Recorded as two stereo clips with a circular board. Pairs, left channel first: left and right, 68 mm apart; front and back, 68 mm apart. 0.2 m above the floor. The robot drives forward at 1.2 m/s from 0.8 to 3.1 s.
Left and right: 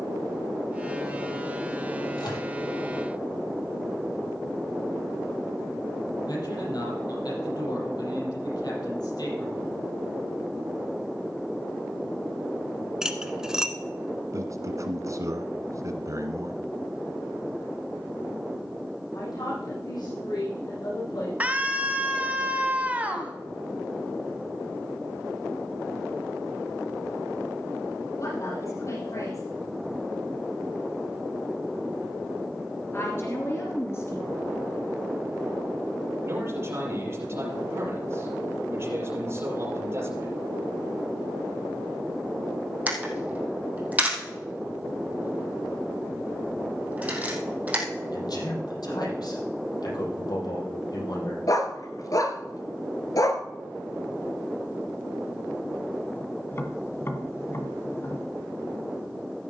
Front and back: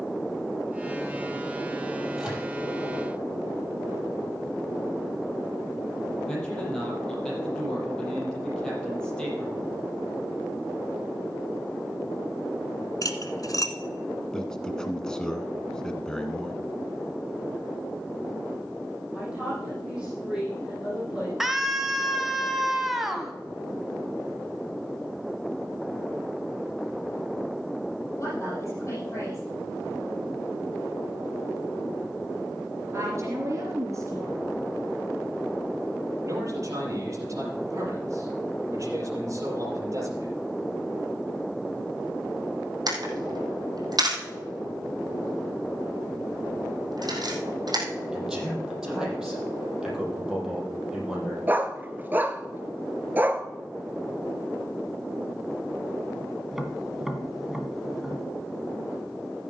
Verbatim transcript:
Ventured and knocked at the door opening into the captain's stateroom. That's the truth, sir, said Barrymore. I talked at these three and other places. What about this quaint phrase? I generally open this door. Nor is the Chinese to type of permanence, which he has been so often designated. Enchantment types, echoed Bobo in wonder.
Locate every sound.
2.2 s a microwave: 95° left, 6 m; by 2.5 s 100° left, 6 m
6.3 s a man speaking: 80° left, 6 m
13.0 s cutlery clinking: 10° right, 1.3 m
14.3 s a man speaking: 75° right, 1.5 m
19.1 s a woman speaking: 105° left, 7 m
21.4 s a scream: 100° right, 1.6 m
28.2 s a woman speaking: 55° left, 6.5 m
32.9 s a woman speaking: 140° left, 3.5 m
36.2 s a man speaking: 140° right, 5.5 m
42.9 s a camera shutter: 160° right, 3 m
48.1 s a man speaking: 100° left, 5.5 m
51.5 s a dog barking: 120° left, 1.0 m
56.5 s tapping: 100° left, 1.8 m